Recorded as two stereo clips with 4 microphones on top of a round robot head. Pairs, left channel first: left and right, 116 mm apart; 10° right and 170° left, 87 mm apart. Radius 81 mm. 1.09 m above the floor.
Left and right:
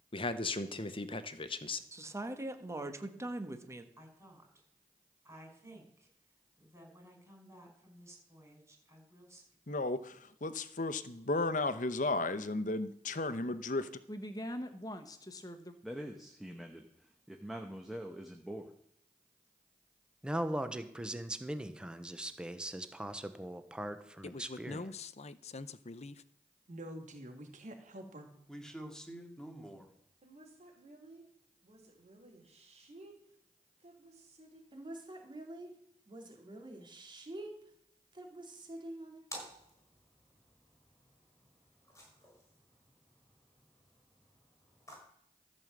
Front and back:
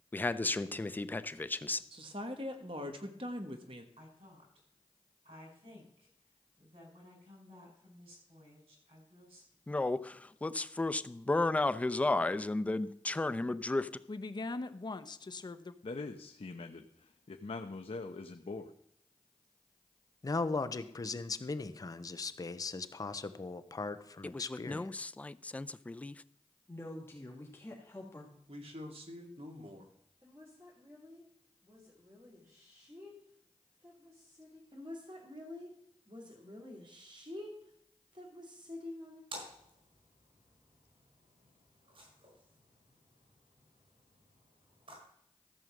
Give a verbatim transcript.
We had this from Timothy Petrovich himself. Society at large would dine with me. I thought, I think, that when I come back from this voyage, I will speak. No, let's first burn out his eyes and then turn him adrift. We began at once to serve the... That is, he amended, if Mademoiselle isn't bored. Now logic presents many kinds of space as possible apart from It was experience. With no slight sense of relief. No, dear, we can't help her. We shall see it no more. And was that really, was it really a sheep that was sitting? And was that really, was it really a sheep that was sitting on it?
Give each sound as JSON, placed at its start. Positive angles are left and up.
{"t": 0.1, "sound": "a man speaking", "azimuth_deg": 55, "distance_m": 0.9}
{"t": 1.9, "sound": "a woman speaking", "azimuth_deg": -155, "distance_m": 1.4}
{"t": 4.0, "sound": "a woman speaking", "azimuth_deg": -160, "distance_m": 6.0}
{"t": 9.7, "sound": "a man speaking", "azimuth_deg": 65, "distance_m": 0.7}
{"t": 14.1, "sound": "a woman speaking", "azimuth_deg": 30, "distance_m": 1.0}
{"t": 15.8, "sound": "a man speaking", "azimuth_deg": 0, "distance_m": 0.8}
{"t": 20.2, "sound": "a man speaking", "azimuth_deg": -10, "distance_m": 0.9}
{"t": 24.2, "sound": "a man speaking", "azimuth_deg": 65, "distance_m": 0.6}
{"t": 26.7, "sound": "a woman speaking", "azimuth_deg": -75, "distance_m": 2.5}
{"t": 28.5, "sound": "a man speaking", "azimuth_deg": 175, "distance_m": 2.5}
{"t": 30.2, "sound": "a woman speaking", "azimuth_deg": -125, "distance_m": 3.0}
{"t": 34.7, "sound": "a woman speaking", "azimuth_deg": -140, "distance_m": 2.5}
{"t": 39.3, "sound": "a splash", "azimuth_deg": 155, "distance_m": 5.5}